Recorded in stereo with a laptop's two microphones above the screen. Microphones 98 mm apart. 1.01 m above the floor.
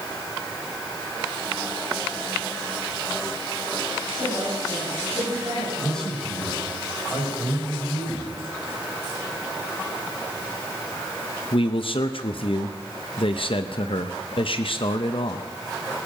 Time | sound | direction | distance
4.2 | a woman speaking | 45° right (ahead or behind) | 6 m
5.8 | a man speaking | 5° left (ahead or behind) | 5 m
11.5 | a man speaking | 65° left (ahead or behind) | 0.7 m